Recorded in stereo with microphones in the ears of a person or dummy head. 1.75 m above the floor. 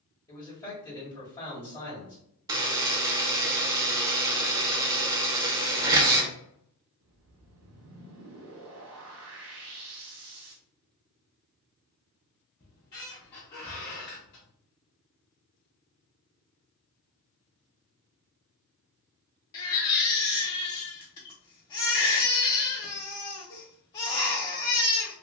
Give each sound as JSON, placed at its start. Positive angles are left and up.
{"t": 0.3, "sound": "a man speaking", "side_deg": 20, "distance_m": 1.7}
{"t": 2.5, "sound": "a buzzer", "side_deg": -20, "distance_m": 0.6}
{"t": 7.0, "sound": "a whoosh", "side_deg": -65, "distance_m": 0.6}
{"t": 12.6, "sound": "a squeak", "side_deg": 15, "distance_m": 0.6}
{"t": 19.5, "sound": "a baby crying", "side_deg": 20, "distance_m": 0.7}